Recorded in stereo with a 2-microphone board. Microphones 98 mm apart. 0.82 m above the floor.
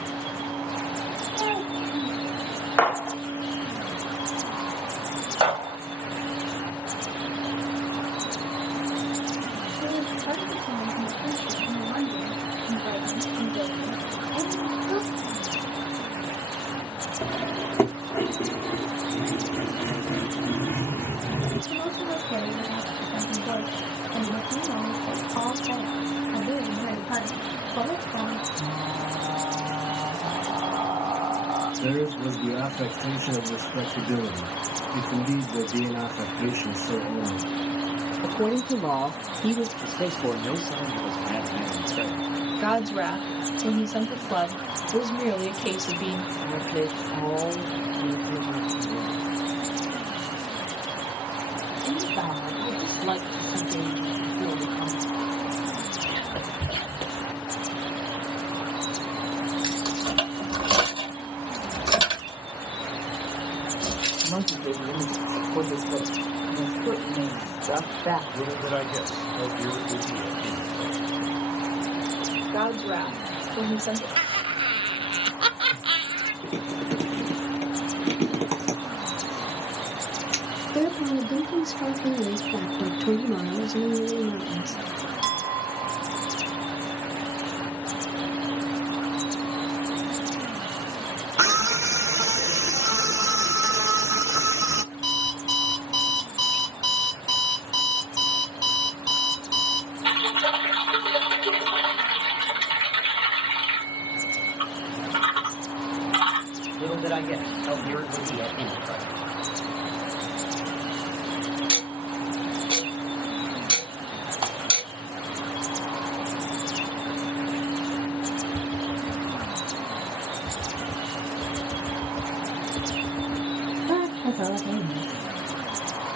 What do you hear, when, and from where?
1.4 s a child speaking: 60° right (ahead or behind), 1.7 m
2.8 s a gunshot: 20° left (ahead or behind), 0.9 m
5.4 s a gunshot: 65° right (ahead or behind), 2.5 m
9.8 s a woman speaking: 70° right (ahead or behind), 1.6 m
14.9 s a gasp: 50° right (ahead or behind), 1.2 m
17.2 s cutlery clinking: 25° left (ahead or behind), 0.8 m
21.7 s a woman speaking: 30° left (ahead or behind), 1.2 m
28.6 s frying: 60° right (ahead or behind), 2 m
31.8 s a man speaking: 25° right (ahead or behind), 1.0 m
38.2 s a woman speaking: 15° left (ahead or behind), 0.7 m
39.8 s a man speaking: 10° left (ahead or behind), 0.7 m
42.6 s a woman speaking: centre (ahead or behind), 1.0 m
46.4 s a woman speaking: 15° left (ahead or behind), 1.0 m
51.8 s a woman speaking: 60° right (ahead or behind), 1.8 m
56.0 s whispering: 65° left (ahead or behind), 1.8 m
59.6 s keys jangling: 55° right (ahead or behind), 1.9 m
64.2 s a woman speaking: 25° right (ahead or behind), 1.0 m
68.3 s a man speaking: 5° left (ahead or behind), 1.0 m
72.5 s a woman speaking: 70° right (ahead or behind), 2 m
74.2 s laughter: 60° right (ahead or behind), 0.6 m
76.4 s chewing: 85° right, 1.0 m
80.7 s a woman speaking: 5° left (ahead or behind), 1.0 m
85.2 s a clink: 45° right (ahead or behind), 1.2 m
91.4 s a scream: 30° right (ahead or behind), 0.5 m
94.9 s an alarm clock: 45° right (ahead or behind), 1.4 m
100.0 s typing on a keyboard: 70° right (ahead or behind), 2 m
106.8 s a man speaking: 10° right (ahead or behind), 1.1 m
111.7 s ticking: 60° right (ahead or behind), 2 m
114.4 s a splash: 60° right (ahead or behind), 2.5 m
118.5 s tapping: 65° right (ahead or behind), 2 m
123.9 s a woman speaking: 65° right (ahead or behind), 0.9 m